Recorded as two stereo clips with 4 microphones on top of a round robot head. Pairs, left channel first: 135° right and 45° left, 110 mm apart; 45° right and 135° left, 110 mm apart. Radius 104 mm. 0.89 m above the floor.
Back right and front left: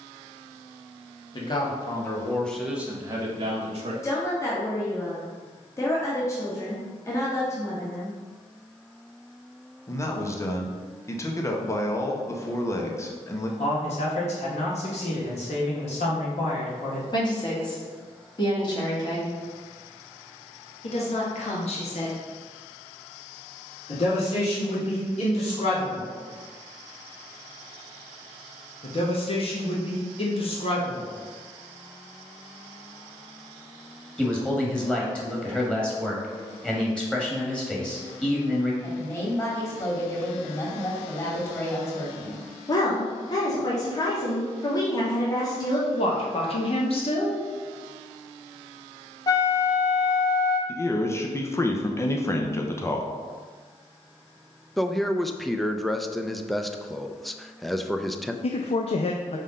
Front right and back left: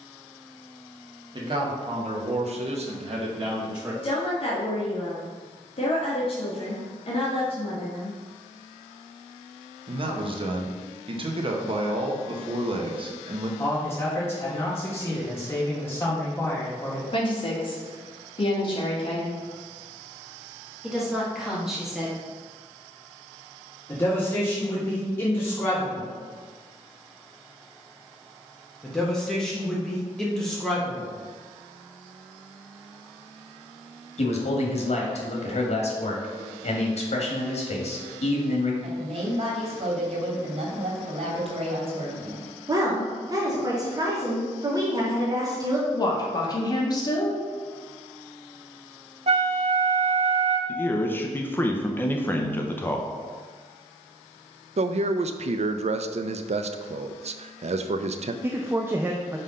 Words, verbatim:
They got on their horses and headed down the trail. Don't let that worry you, Ella. There were other children, and I love to mother them. When that was done, he took it up by all the four legs and went. All his efforts had not succeeded in saving the sum required for his. twenty-six. The only cherry came. He does not come, she said. The devastation would be indescribable. The devastation would be indescribable. He was holding his light to look at her last work, and the expression of his face, even in... Re and the main body exploded, there would have been nothing left of the laboratory I was working in. Well, that is quite surprising, for we have had a vast deal of... What, Buckingham still? The ears should be free from any fringe at the top. So here was Peter dressed in his best clothes. As for his tent... He could forge ahead, but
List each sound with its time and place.
1.3 s a man speaking: straight behind, 1.9 m; by 3.9 s 75° left, 1.5 m
4.0 s a woman speaking: 70° right, 1.7 m
9.9 s a man speaking: 165° left, 1.2 m
13.6 s a man speaking: 115° right, 2.5 m
17.1 s a woman speaking: 85° right, 2.5 m
20.8 s a woman speaking: 140° right, 1.6 m
23.9 s a man speaking: 115° right, 2.5 m
28.8 s a man speaking: 130° right, 1.5 m
34.2 s a man speaking: 50° right, 2 m
38.8 s a woman speaking: 165° left, 3 m
42.7 s a woman speaking: straight behind, 1.3 m
45.9 s a woman speaking: 100° right, 1.5 m
49.3 s a flute: 170° left, 0.8 m
50.7 s a man speaking: 100° right, 0.8 m
54.8 s a man speaking: 140° left, 0.6 m
58.4 s a man speaking: 155° right, 0.6 m